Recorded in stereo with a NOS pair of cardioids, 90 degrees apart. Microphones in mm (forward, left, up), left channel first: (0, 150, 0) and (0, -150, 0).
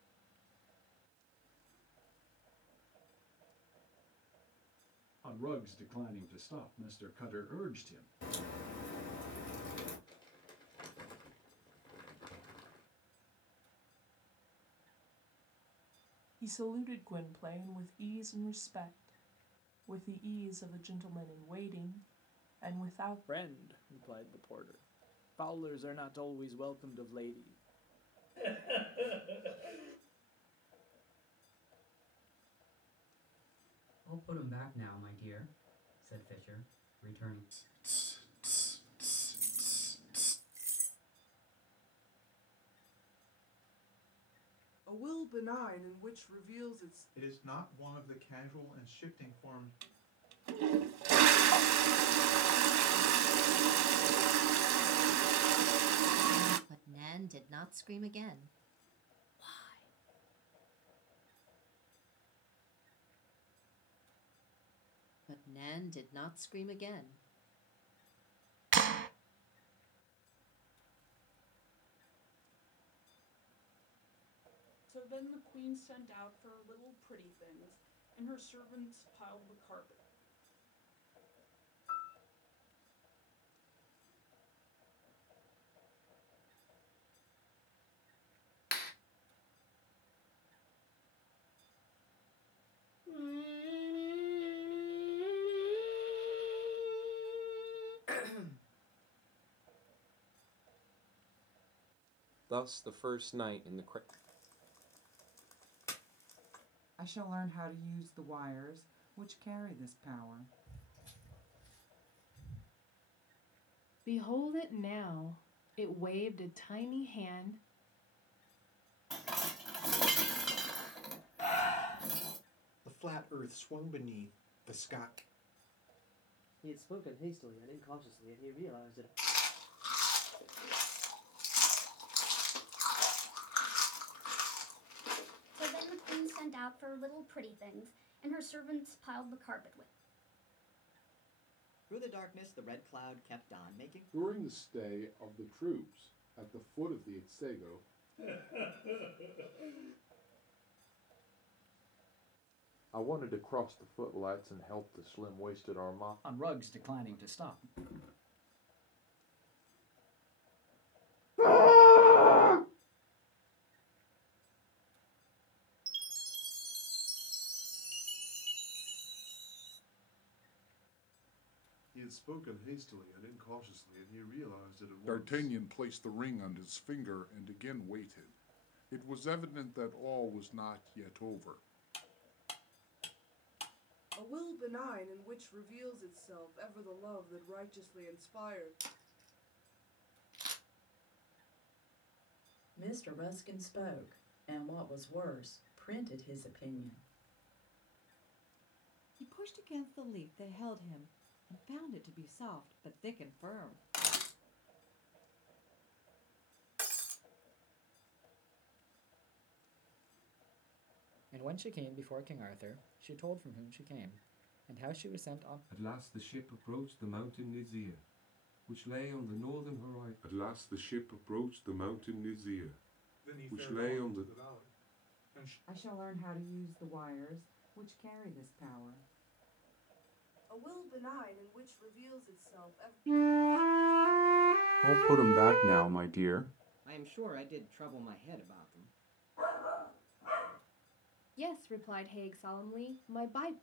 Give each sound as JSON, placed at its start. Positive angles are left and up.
{"t": 5.2, "sound": "a man speaking", "azimuth_deg": 5, "distance_m": 3.0}
{"t": 8.2, "sound": "a crack", "azimuth_deg": 40, "distance_m": 3.0}
{"t": 10.1, "sound": "crumpling", "azimuth_deg": 15, "distance_m": 2.0}
{"t": 16.4, "sound": "a woman speaking", "azimuth_deg": -10, "distance_m": 1.3}
{"t": 23.3, "sound": "a man speaking", "azimuth_deg": 15, "distance_m": 0.6}
{"t": 28.4, "sound": "laughter", "azimuth_deg": 30, "distance_m": 4.0}
{"t": 34.0, "sound": "a man speaking", "azimuth_deg": 35, "distance_m": 4.5}
{"t": 37.5, "sound": "a hiss", "azimuth_deg": 5, "distance_m": 2.5}
{"t": 39.3, "sound": "keys jangling", "azimuth_deg": -10, "distance_m": 0.6}
{"t": 44.9, "sound": "a woman speaking", "azimuth_deg": 45, "distance_m": 1.6}
{"t": 47.1, "sound": "a man speaking", "azimuth_deg": 60, "distance_m": 2.5}
{"t": 49.8, "sound": "a toilet flushing", "azimuth_deg": -70, "distance_m": 0.6}
{"t": 56.7, "sound": "a woman speaking", "azimuth_deg": -30, "distance_m": 0.9}
{"t": 59.4, "sound": "whispering", "azimuth_deg": 40, "distance_m": 0.5}
{"t": 65.3, "sound": "a woman speaking", "azimuth_deg": 25, "distance_m": 0.8}
{"t": 68.7, "sound": "a clap", "azimuth_deg": -40, "distance_m": 0.8}
{"t": 74.9, "sound": "a woman speaking", "azimuth_deg": 20, "distance_m": 2.5}
{"t": 81.9, "sound": "a piano", "azimuth_deg": 10, "distance_m": 3.5}
{"t": 88.7, "sound": "a clap", "azimuth_deg": 30, "distance_m": 1.6}
{"t": 93.1, "sound": "singing", "azimuth_deg": 30, "distance_m": 3.5}
{"t": 98.1, "sound": "throat clearing", "azimuth_deg": 40, "distance_m": 2.0}
{"t": 102.5, "sound": "a man speaking", "azimuth_deg": -15, "distance_m": 0.7}
{"t": 104.1, "sound": "frying", "azimuth_deg": 10, "distance_m": 1.5}
{"t": 107.0, "sound": "a woman speaking", "azimuth_deg": -15, "distance_m": 1.4}
{"t": 110.7, "sound": "footsteps", "azimuth_deg": 15, "distance_m": 4.0}
{"t": 114.1, "sound": "a woman speaking", "azimuth_deg": 25, "distance_m": 1.1}
{"t": 119.1, "sound": "dishes clattering", "azimuth_deg": 0, "distance_m": 1.6}
{"t": 121.4, "sound": "breathing", "azimuth_deg": 25, "distance_m": 1.3}
{"t": 122.8, "sound": "a man speaking", "azimuth_deg": 25, "distance_m": 1.5}
{"t": 125.2, "sound": "a finger snap", "azimuth_deg": -10, "distance_m": 0.8}
{"t": 126.6, "sound": "a man speaking", "azimuth_deg": 15, "distance_m": 0.9}
{"t": 129.2, "sound": "chewing", "azimuth_deg": 70, "distance_m": 1.3}
{"t": 135.6, "sound": "a woman speaking", "azimuth_deg": -5, "distance_m": 1.4}
{"t": 141.9, "sound": "a man speaking", "azimuth_deg": 25, "distance_m": 1.3}
{"t": 144.1, "sound": "a man speaking", "azimuth_deg": -10, "distance_m": 2.5}
{"t": 148.2, "sound": "laughter", "azimuth_deg": 35, "distance_m": 2.0}
{"t": 152.9, "sound": "a man speaking", "azimuth_deg": 15, "distance_m": 0.7}
{"t": 156.2, "sound": "a man speaking", "azimuth_deg": -10, "distance_m": 1.4}
{"t": 157.8, "sound": "a thud", "azimuth_deg": 40, "distance_m": 1.0}
{"t": 161.4, "sound": "a scream", "azimuth_deg": 25, "distance_m": 1.5}
{"t": 165.9, "sound": "a chime", "azimuth_deg": -15, "distance_m": 1.5}
{"t": 171.9, "sound": "a man speaking", "azimuth_deg": 60, "distance_m": 1.9}
{"t": 175.1, "sound": "a man speaking", "azimuth_deg": 45, "distance_m": 0.7}
{"t": 181.9, "sound": "cutlery clinking", "azimuth_deg": 20, "distance_m": 1.1}
{"t": 184.2, "sound": "a woman speaking", "azimuth_deg": 0, "distance_m": 3.0}
{"t": 188.8, "sound": "a camera shutter", "azimuth_deg": -15, "distance_m": 1.7}
{"t": 192.8, "sound": "a woman speaking", "azimuth_deg": 35, "distance_m": 4.0}
{"t": 199.2, "sound": "a woman speaking", "azimuth_deg": 20, "distance_m": 0.7}
{"t": 203.9, "sound": "a camera shutter", "azimuth_deg": 60, "distance_m": 1.2}
{"t": 206.8, "sound": "breaking glass", "azimuth_deg": -5, "distance_m": 1.4}
{"t": 211.3, "sound": "a man speaking", "azimuth_deg": -30, "distance_m": 0.6}
{"t": 215.7, "sound": "a man speaking", "azimuth_deg": 10, "distance_m": 4.0}
{"t": 220.2, "sound": "a man speaking", "azimuth_deg": -5, "distance_m": 2.0}
{"t": 223.2, "sound": "a man speaking", "azimuth_deg": 45, "distance_m": 3.0}
{"t": 225.7, "sound": "a woman speaking", "azimuth_deg": 10, "distance_m": 1.2}
{"t": 230.5, "sound": "a woman speaking", "azimuth_deg": 10, "distance_m": 3.5}
{"t": 233.1, "sound": "a flute", "azimuth_deg": -20, "distance_m": 1.3}
{"t": 234.8, "sound": "a man speaking", "azimuth_deg": -10, "distance_m": 0.7}
{"t": 236.8, "sound": "a man speaking", "azimuth_deg": -25, "distance_m": 1.1}
{"t": 239.4, "sound": "a shout", "azimuth_deg": 65, "distance_m": 2.0}
{"t": 241.4, "sound": "a woman speaking", "azimuth_deg": 25, "distance_m": 1.2}